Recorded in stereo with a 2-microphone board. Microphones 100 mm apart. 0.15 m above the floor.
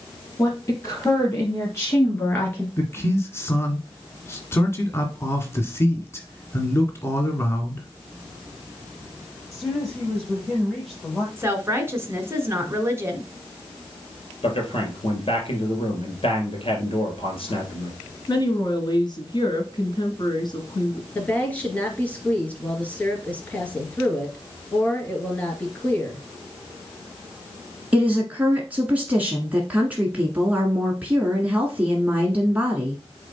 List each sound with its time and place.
0.4 s a woman speaking: 30° left (ahead or behind), 3 m; by 2.7 s 20° left (ahead or behind), 1.8 m
2.8 s a man speaking: 25° left (ahead or behind), 1.8 m
9.5 s a woman speaking: centre (ahead or behind), 4 m
11.4 s a woman speaking: 25° right (ahead or behind), 1.5 m
14.4 s a man speaking: 65° left (ahead or behind), 3 m
18.3 s a woman speaking: 45° left (ahead or behind), 2 m
21.1 s a woman speaking: 15° left (ahead or behind), 2.5 m
27.9 s a woman speaking: 15° right (ahead or behind), 1.3 m